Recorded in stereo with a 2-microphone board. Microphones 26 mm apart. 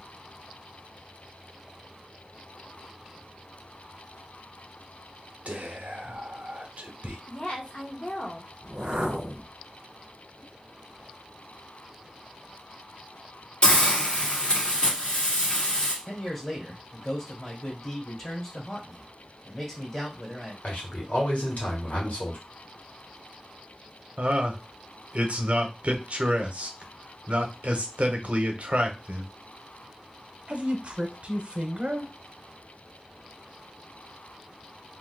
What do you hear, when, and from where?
5.5 s whispering: 70° right (ahead or behind), 1.0 m
7.3 s a woman speaking: 55° left (ahead or behind), 1.1 m
8.6 s a whoosh: 35° right (ahead or behind), 0.5 m
13.6 s a hiss: 45° left (ahead or behind), 1.6 m
16.1 s a man speaking: 25° left (ahead or behind), 1.4 m
20.6 s a man speaking: 65° left (ahead or behind), 1.4 m
24.2 s a man speaking: 60° right (ahead or behind), 0.8 m
30.5 s a woman speaking: 45° right (ahead or behind), 0.8 m